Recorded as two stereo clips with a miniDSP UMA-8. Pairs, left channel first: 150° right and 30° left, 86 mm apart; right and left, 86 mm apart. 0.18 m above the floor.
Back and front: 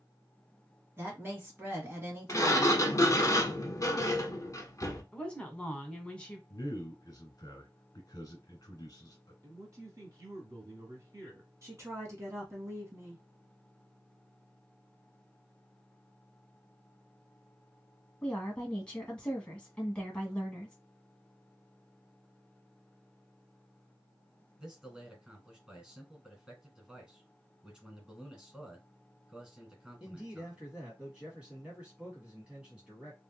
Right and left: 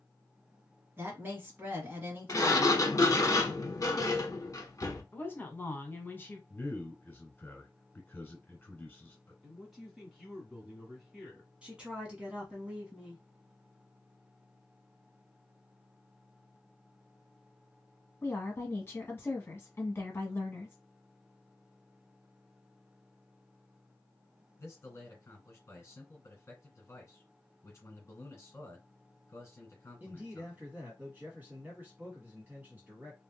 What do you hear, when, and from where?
1.0 s a woman speaking: 55° left, 1.6 m
2.3 s a sliding door: 115° right, 0.7 m
5.1 s a woman speaking: 90° right, 1.0 m
6.5 s a man speaking: 150° right, 1.7 m
9.4 s a man speaking: 5° left, 2 m
11.6 s a woman speaking: 25° left, 1.4 m
18.2 s a woman speaking: 85° right, 1.6 m
24.6 s a man speaking: 45° right, 1.9 m
30.0 s a man speaking: 80° left, 1.3 m